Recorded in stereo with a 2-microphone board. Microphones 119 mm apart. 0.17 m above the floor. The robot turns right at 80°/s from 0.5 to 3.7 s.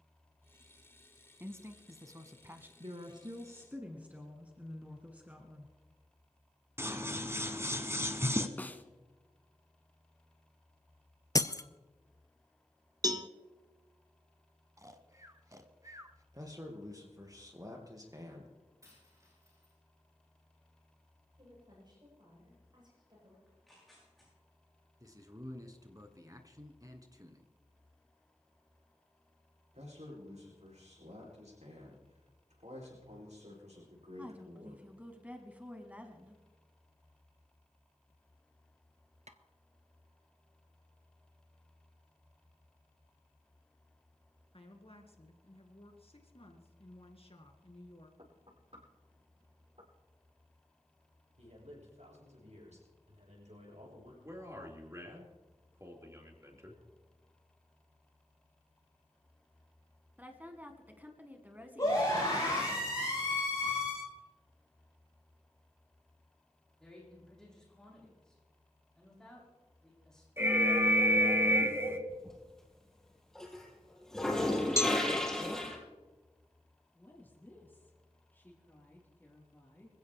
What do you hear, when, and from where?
1.4 s a man speaking: 20° right (ahead or behind), 1.1 m; by 2.7 s 15° right (ahead or behind), 1.1 m
2.8 s a woman speaking: 90° right, 1.4 m; by 5.7 s 15° right, 1.4 m
6.8 s scissors: 20° right (ahead or behind), 1.0 m
8.6 s a snare drum: 15° left (ahead or behind), 0.8 m
11.3 s breaking glass: 30° left (ahead or behind), 0.7 m
13.0 s a cowbell: 35° right (ahead or behind), 0.7 m
14.8 s snoring: 30° right (ahead or behind), 0.9 m
16.3 s a man speaking: 30° right (ahead or behind), 3 m
18.8 s a dropped coin: 25° right (ahead or behind), 7 m
21.4 s a woman speaking: 35° right (ahead or behind), 9.5 m
23.5 s tearing paper: centre (ahead or behind), 8.5 m
25.0 s a man speaking: 30° right (ahead or behind), 1.6 m
29.7 s a man speaking: 75° right (ahead or behind), 8 m
34.2 s a woman speaking: 10° right (ahead or behind), 1.2 m
39.3 s tapping: 70° right (ahead or behind), 0.9 m
44.5 s a woman speaking: 55° left (ahead or behind), 2.5 m
48.2 s knocking: 60° right (ahead or behind), 8 m
51.4 s a man speaking: 75° right (ahead or behind), 8.5 m
54.2 s a man speaking: 25° right (ahead or behind), 4 m
60.2 s a woman speaking: 15° right (ahead or behind), 1.7 m
61.8 s a scream: 30° left (ahead or behind), 6 m
66.8 s a man speaking: 5° left (ahead or behind), 7 m
70.4 s an alarm: 20° right (ahead or behind), 1.7 m
72.1 s a toilet flushing: 5° left (ahead or behind), 3.5 m
74.8 s a cowbell: 25° left (ahead or behind), 0.8 m
76.9 s a woman speaking: 15° left (ahead or behind), 4 m